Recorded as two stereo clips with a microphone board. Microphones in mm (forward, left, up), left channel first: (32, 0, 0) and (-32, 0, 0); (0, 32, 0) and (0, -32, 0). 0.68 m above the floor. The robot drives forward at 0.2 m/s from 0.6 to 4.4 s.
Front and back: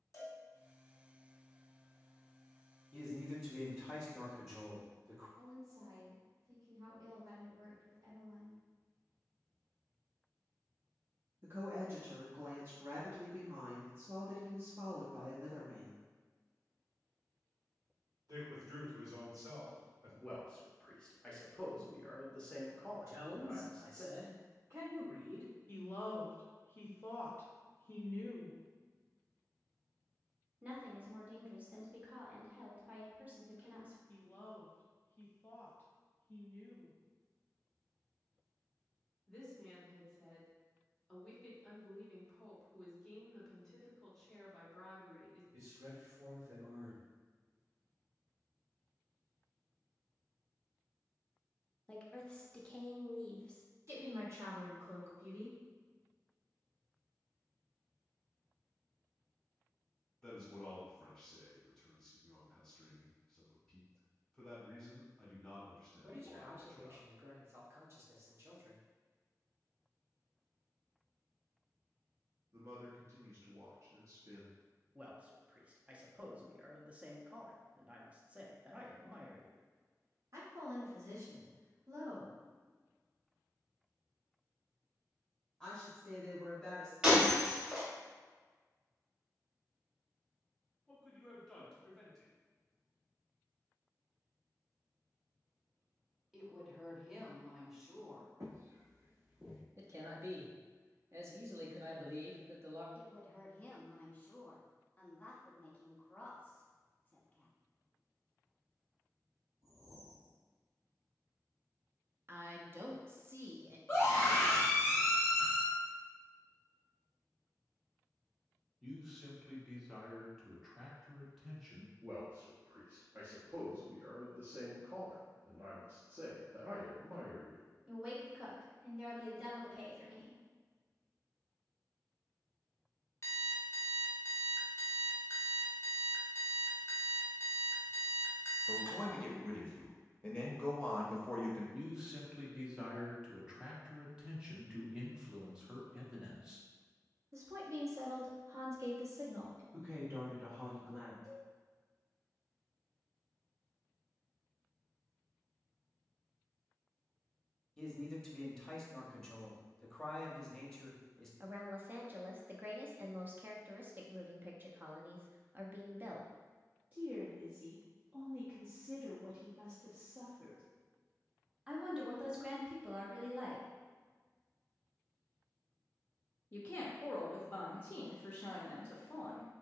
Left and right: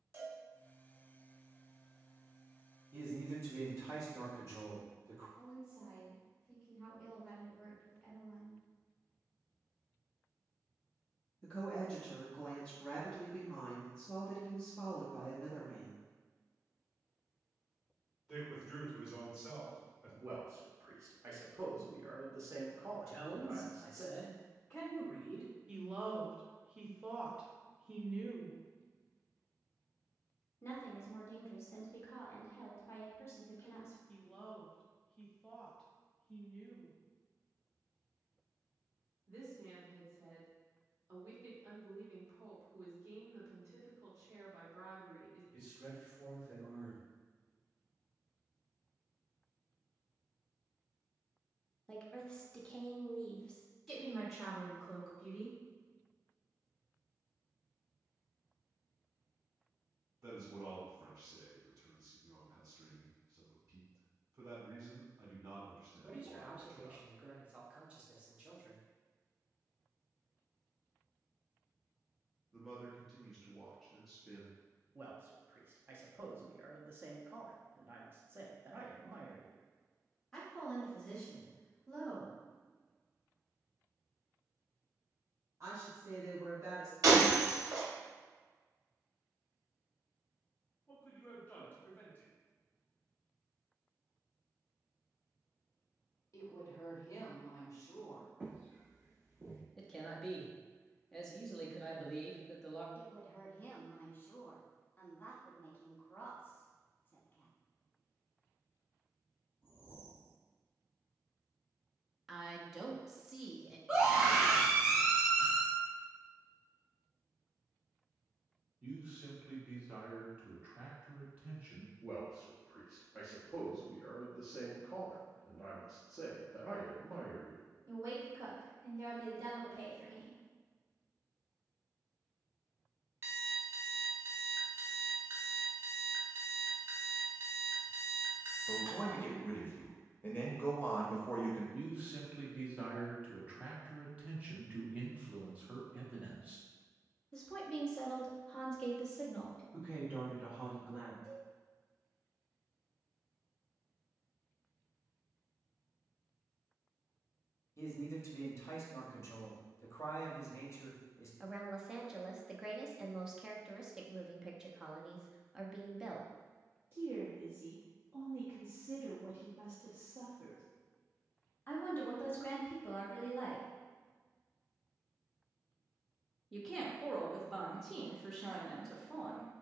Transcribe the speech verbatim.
He is neither to be enticed nor cajoled. The I once sighed, thinking how ill that had worked with Evelyn. The coadjutor glanced rapidly behind and saw that he was followed by another man. Dick withdrew to his own cell. Well, sir priest, I suppose we are of the same calling. Jones, I said, can you read? He loved, he thought, he knew. Nothing is more dangerous than to be caught and held by a person who cannot speak. He loved, he thought, he knew. This man had said, a wicked, unbelieving pope who is gaining the pontifical chair by bribery is... He stretched forth an arm. Like Earth's decaying leaves. Get me my traveling cloak, Beauty. That is what all the French say, returned Signor Pastrini, somewhat piqued. For that reason, I do not understand why. What is your observation regarding self-consciousness in children? The mother continues to watch and spin. Well, sir priest, I suppose we are of the same calling, and I must say that I admire you. I fall under physician. Lo. I should say they were about as... What could you have done to prevent it? It would hurt him, I'm sure. It cannot be. As easily could I believe that the law... It would hurt him, I'm sure. And that would make him cross, said the captain. I don't see any... You simply desire to attract her attention. Well, sir priest, I suppose we are of the same calling, and I must say that I admire you. You'll wake the cook, and there'll be the devil to pay for me. I was going to get rid of you, and then go on before you can... You simply desire to attract her attention to influence her evidence. This point being settled, Hans gave the signal. Fouquet darted a haughty glance. He is neither to be enticed nor cajoled. The cry of his nature is... Around Los Angeles, the greatest and most characteristic moving picture colonies are being built. Dear Lizzie, only consider what he must have suffered. I wonder what those grand people are really like. You can't quarrel with Bonteen for showing them to fawn.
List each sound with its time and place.
0.1 s a cowbell: 35° right, 1.7 m
2.9 s a man speaking: 95° right, 1.5 m; by 5.3 s 110° right, 1.6 m
5.4 s a woman speaking: 175° right, 1.7 m
11.4 s a woman speaking: 160° left, 0.8 m
18.3 s a man speaking: 175° right, 1.7 m
20.2 s a man speaking: 70° right, 0.9 m
23.1 s a man speaking: 165° left, 0.9 m
25.7 s a woman speaking: 25° right, 0.6 m
30.6 s a woman speaking: 120° left, 1.0 m
34.1 s a woman speaking: 25° left, 0.7 m
39.3 s a woman speaking: 80° right, 1.3 m
45.5 s a man speaking: 175° right, 1.9 m
51.9 s a woman speaking: 45° left, 0.5 m
53.9 s a woman speaking: straight behind, 1.5 m
60.2 s a man speaking: 80° right, 1.5 m
66.0 s a man speaking: 155° right, 1.1 m
72.5 s a man speaking: straight behind, 0.7 m
75.0 s a man speaking: 120° right, 0.7 m
80.3 s a woman speaking: 170° left, 1.2 m
85.6 s a woman speaking: 75° right, 1.7 m
87.0 s breaking glass: 105° right, 1.4 m
90.9 s a man speaking: 80° left, 1.1 m
96.3 s a woman speaking: 95° left, 0.9 m
98.4 s footsteps: 150° right, 1.8 m; by 99.6 s 80° right, 0.9 m
99.8 s a man speaking: 175° left, 0.8 m
103.0 s a woman speaking: 55° left, 0.9 m
109.6 s a whoosh: 155° right, 1.5 m
112.3 s a woman speaking: 170° right, 0.6 m
113.9 s a scream: 25° right, 1.3 m
118.8 s a man speaking: 95° right, 0.9 m
122.0 s a man speaking: 170° left, 1.0 m
127.9 s a woman speaking: 100° right, 1.9 m
133.2 s an alarm clock: 45° right, 1.2 m
138.7 s a man speaking: 65° left, 0.7 m
141.7 s a man speaking: 120° right, 0.8 m
147.3 s a woman speaking: 165° left, 0.8 m
149.7 s a woman speaking: 150° right, 1.7 m
151.2 s a cowbell: 175° right, 1.8 m
157.8 s a man speaking: 80° left, 0.8 m
161.4 s a woman speaking: 165° right, 0.5 m
166.9 s a woman speaking: 125° right, 0.6 m
171.7 s a woman speaking: 115° left, 0.8 m
176.5 s a woman speaking: 5° right, 0.5 m